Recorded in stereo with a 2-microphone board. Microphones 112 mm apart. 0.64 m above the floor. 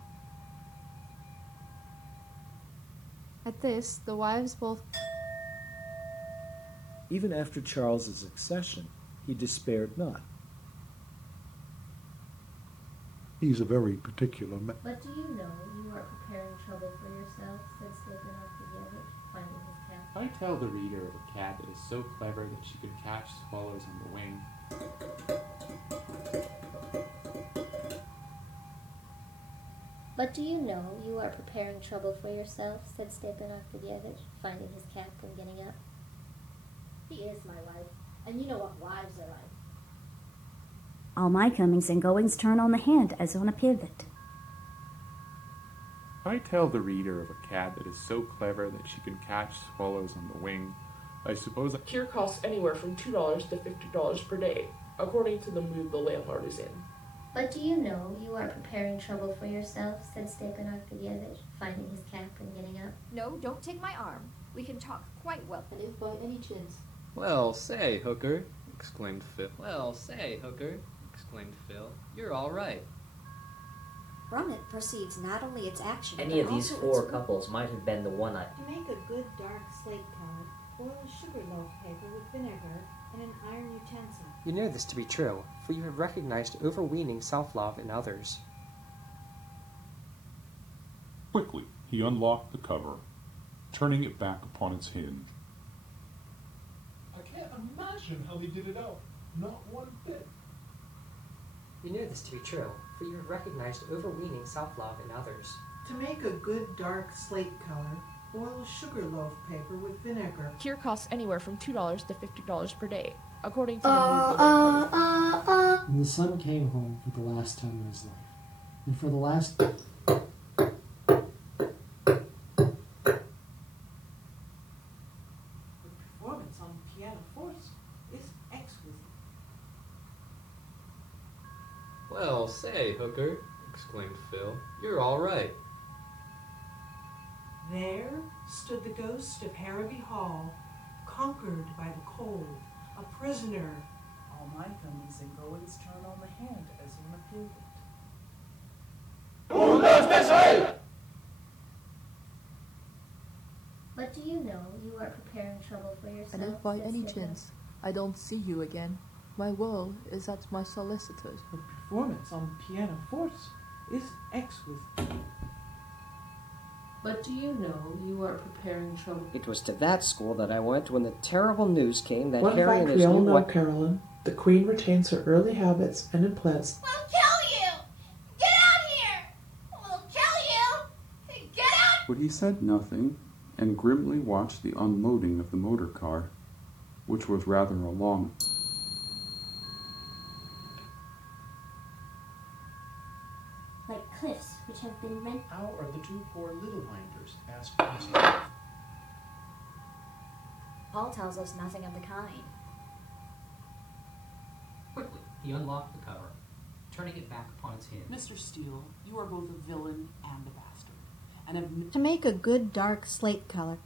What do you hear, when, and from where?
3.5 s a woman speaking: 35° right (ahead or behind), 0.6 m
4.9 s a clink: 25° right (ahead or behind), 7 m
7.1 s a man speaking: 20° left (ahead or behind), 0.5 m
13.4 s a man speaking: 5° left (ahead or behind), 0.6 m
14.8 s a woman speaking: 25° right (ahead or behind), 5.5 m
20.1 s a man speaking: 50° right (ahead or behind), 1.5 m
24.7 s dishes clattering: 25° right (ahead or behind), 3.5 m
30.2 s a woman speaking: 50° right (ahead or behind), 1.4 m
37.1 s a woman speaking: 40° right (ahead or behind), 1.9 m
41.2 s a woman speaking: 20° left (ahead or behind), 0.5 m
46.2 s a man speaking: 20° right (ahead or behind), 0.9 m
51.9 s a woman speaking: 15° left (ahead or behind), 2.5 m
57.3 s a woman speaking: 5° right (ahead or behind), 5 m
63.1 s a woman speaking: centre (ahead or behind), 1.4 m
65.7 s a woman speaking: 45° right (ahead or behind), 2.0 m
67.2 s a man speaking: 30° right (ahead or behind), 0.8 m
69.6 s a man speaking: 5° right (ahead or behind), 1.2 m
74.3 s a woman speaking: 35° right (ahead or behind), 1.9 m
76.2 s a man speaking: 15° right (ahead or behind), 2.5 m
78.6 s a woman speaking: 70° right (ahead or behind), 2 m
84.5 s a man speaking: 30° right (ahead or behind), 0.9 m
91.3 s a man speaking: 45° right (ahead or behind), 0.8 m
97.1 s a man speaking: 55° right (ahead or behind), 3.5 m
101.8 s a man speaking: 25° right (ahead or behind), 2.5 m
105.8 s a woman speaking: 15° right (ahead or behind), 6.5 m
110.6 s a woman speaking: 5° left (ahead or behind), 0.5 m
113.8 s singing: 25° right (ahead or behind), 1.9 m
115.9 s a man speaking: 45° left (ahead or behind), 1.4 m
119.6 s hammering: 40° right (ahead or behind), 4.5 m
125.8 s a woman speaking: 20° right (ahead or behind), 6.5 m
132.1 s a man speaking: 35° right (ahead or behind), 2 m
137.6 s a woman speaking: 5° right (ahead or behind), 6.5 m
144.3 s a woman speaking: 20° right (ahead or behind), 4 m
149.5 s a shout: 5° right (ahead or behind), 1.4 m
154.0 s a woman speaking: 15° right (ahead or behind), 5.5 m
156.3 s a woman speaking: 25° left (ahead or behind), 0.6 m
161.5 s a woman speaking: 10° right (ahead or behind), 1.8 m
165.0 s a cupboard door: 15° right (ahead or behind), 1.3 m
167.0 s a woman speaking: 35° right (ahead or behind), 4 m
169.3 s a man speaking: 45° left (ahead or behind), 0.7 m
172.4 s a woman speaking: 30° right (ahead or behind), 1.7 m
176.8 s a shout: 20° right (ahead or behind), 5 m
182.1 s a man speaking: 30° left (ahead or behind), 1.2 m
188.4 s a chime: 55° right (ahead or behind), 1.5 m
193.9 s a woman speaking: 20° right (ahead or behind), 4 m
195.5 s a man speaking: 5° right (ahead or behind), 4 m
197.8 s dishes clattering: 10° right (ahead or behind), 0.6 m
200.9 s a woman speaking: 5° right (ahead or behind), 2.5 m
204.9 s a man speaking: centre (ahead or behind), 5 m
208.1 s a woman speaking: 45° left (ahead or behind), 1.5 m
211.9 s a woman speaking: 45° left (ahead or behind), 0.7 m